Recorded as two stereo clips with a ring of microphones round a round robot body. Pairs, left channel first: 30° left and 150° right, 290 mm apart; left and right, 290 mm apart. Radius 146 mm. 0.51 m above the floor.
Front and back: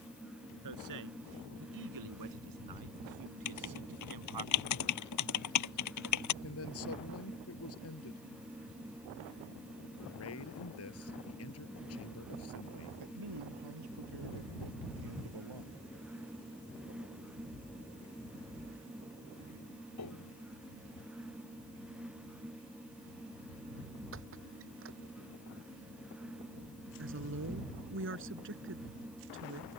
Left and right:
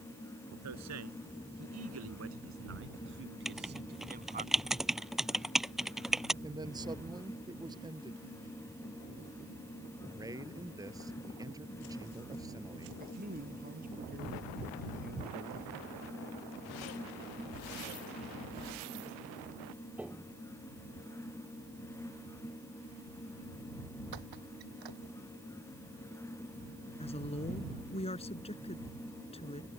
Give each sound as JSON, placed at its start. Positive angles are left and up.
{"t": 0.6, "sound": "a man speaking", "azimuth_deg": -125}
{"t": 3.5, "sound": "writing", "azimuth_deg": 0}
{"t": 6.4, "sound": "a woman speaking", "azimuth_deg": -15}
{"t": 10.1, "sound": "a man speaking", "azimuth_deg": -10}
{"t": 13.0, "sound": "a man speaking", "azimuth_deg": -150}
{"t": 20.0, "sound": "a piano", "azimuth_deg": -5}
{"t": 24.1, "sound": "a squeak", "azimuth_deg": -100}
{"t": 27.0, "sound": "a woman speaking", "azimuth_deg": 160}